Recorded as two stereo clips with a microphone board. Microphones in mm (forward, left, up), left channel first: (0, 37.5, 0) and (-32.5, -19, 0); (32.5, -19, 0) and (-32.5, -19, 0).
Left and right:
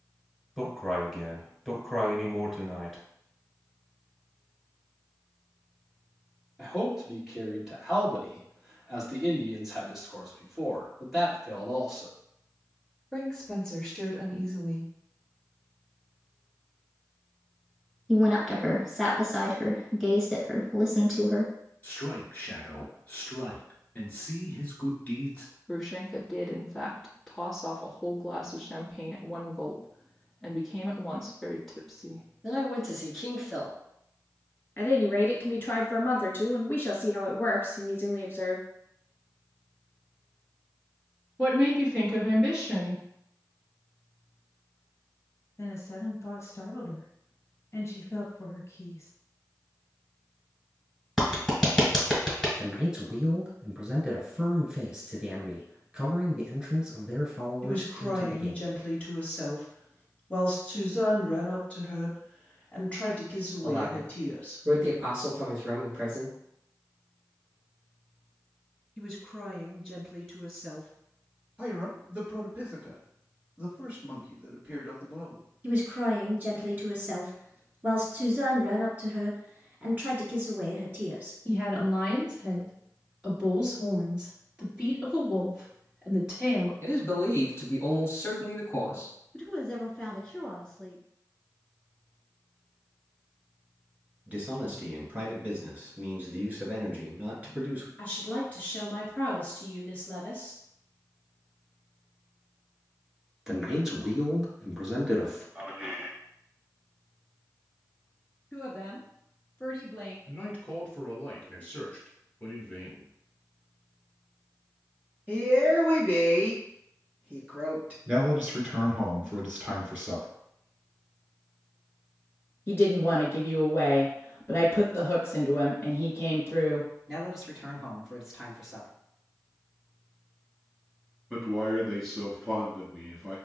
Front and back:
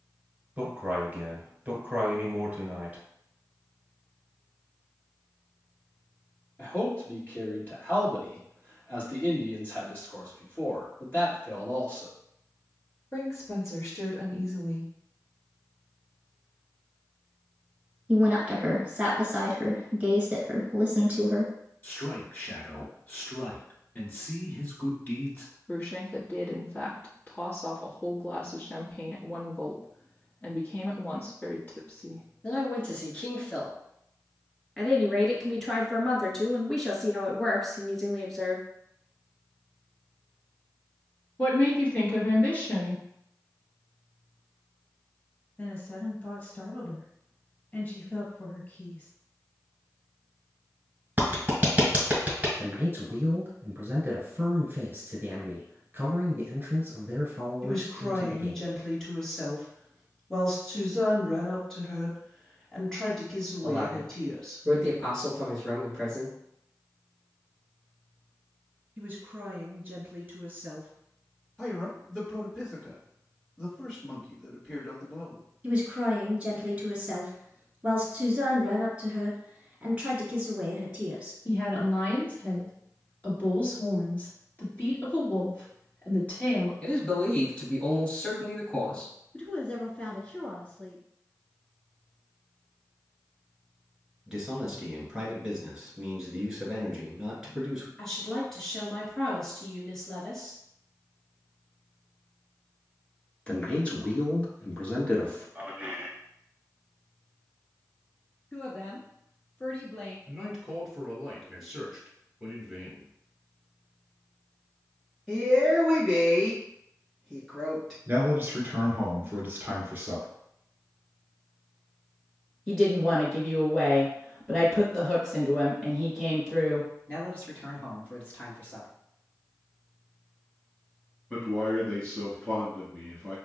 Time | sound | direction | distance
0.6 | a man speaking | 150° left | 1.2 m
6.6 | a man speaking | 40° right | 1.9 m
13.1 | a woman speaking | 15° right | 1.5 m
18.1 | a woman speaking | 155° left | 1.5 m
21.8 | a man speaking | 20° left | 1.4 m
25.7 | a woman speaking | 15° right | 1.3 m
32.4 | a man speaking | 40° right | 1.1 m
34.8 | a woman speaking | 80° left | 1.3 m
41.4 | a woman speaking | 50° right | 1.8 m
45.6 | a woman speaking | 45° left | 1.6 m
51.2 | a clap | 150° left | 1.4 m
52.6 | a man speaking | 170° left | 1.4 m
57.6 | a woman speaking | 65° left | 1.5 m
63.6 | a man speaking | 70° right | 1.7 m
69.0 | a woman speaking | 160° left | 1.8 m
71.6 | a man speaking | 65° right | 1.9 m
75.6 | a woman speaking | 135° right | 1.5 m
81.5 | a woman speaking | 50° right | 2.0 m
86.8 | a man speaking | 60° left | 1.4 m
89.3 | a woman speaking | straight ahead | 1.1 m
94.3 | a man speaking | 105° right | 1.4 m
98.0 | a woman speaking | 75° left | 1.5 m
103.5 | a man speaking | 45° right | 1.2 m
105.5 | a man speaking | 155° right | 1.1 m
108.5 | a woman speaking | 10° left | 1.2 m
110.3 | a man speaking | 95° left | 1.2 m
115.3 | a woman speaking | 80° right | 1.7 m
118.1 | a man speaking | 165° right | 1.4 m
122.7 | a woman speaking | 75° left | 1.2 m
127.1 | a man speaking | 40° right | 1.4 m
131.3 | a man speaking | 15° right | 1.1 m